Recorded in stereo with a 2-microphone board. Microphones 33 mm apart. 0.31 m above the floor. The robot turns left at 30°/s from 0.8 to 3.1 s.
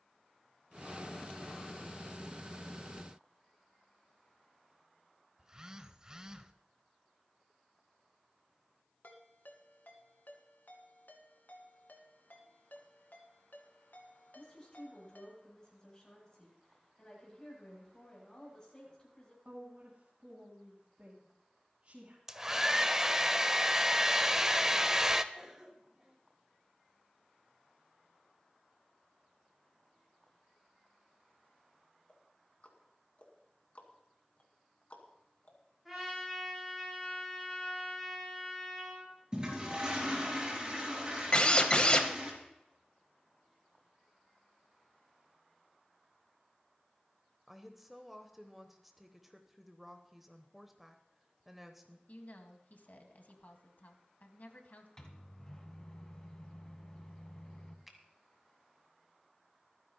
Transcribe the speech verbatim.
Mister Struble drove for Missus O'Shaughnessy, and I could hear her imploring all the saints to preserve... Oh, what a fool you've been. She... I had so often wanted to take a trip through the Rockies on horseback, announced... You know, he said as he paused at the top, I've never counted...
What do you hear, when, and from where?
5.4 s a phone buzzing: 25° right (ahead or behind), 0.6 m
9.0 s a ringtone: 70° left (ahead or behind), 2 m
14.3 s a woman speaking: 30° left (ahead or behind), 8.5 m
19.4 s a woman speaking: 40° right (ahead or behind), 2.5 m
22.3 s a hair dryer: 20° right (ahead or behind), 0.7 m
25.3 s a cough: 20° right (ahead or behind), 1.5 m
32.1 s ticking: 40° left (ahead or behind), 2.5 m
35.9 s a trumpet: 10° right (ahead or behind), 8 m
39.3 s a toilet flushing: 30° right (ahead or behind), 4 m
41.3 s a drill: 35° left (ahead or behind), 1.4 m
47.5 s a woman speaking: 5° right (ahead or behind), 1.0 m
52.1 s a woman speaking: 60° left (ahead or behind), 2 m
55.0 s a microwave: 20° left (ahead or behind), 1.9 m
57.9 s a finger snap: 10° right (ahead or behind), 1.9 m